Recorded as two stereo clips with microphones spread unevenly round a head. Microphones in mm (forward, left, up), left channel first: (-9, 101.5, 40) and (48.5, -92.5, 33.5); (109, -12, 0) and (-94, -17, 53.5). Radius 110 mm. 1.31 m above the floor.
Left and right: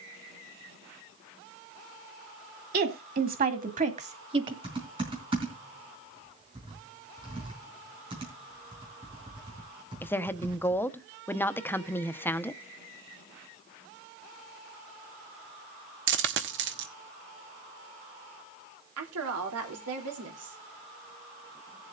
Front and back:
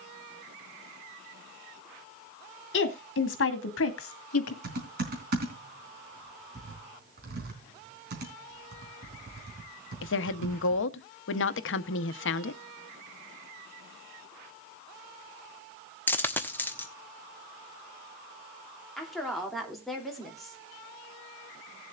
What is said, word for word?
If, in spite of the pricks, you can... If there had been gold, would not the company have found it? After all, that was their business.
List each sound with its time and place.
2.7 s a woman speaking: 30° right, 2.5 m; by 4.5 s 5° right, 1.5 m
4.6 s typing on a keyboard: 140° right, 3.5 m
10.0 s a woman speaking: 25° left, 0.8 m
16.1 s a dropped coin: 90° right, 1.0 m
19.0 s a woman speaking: 90° right, 3 m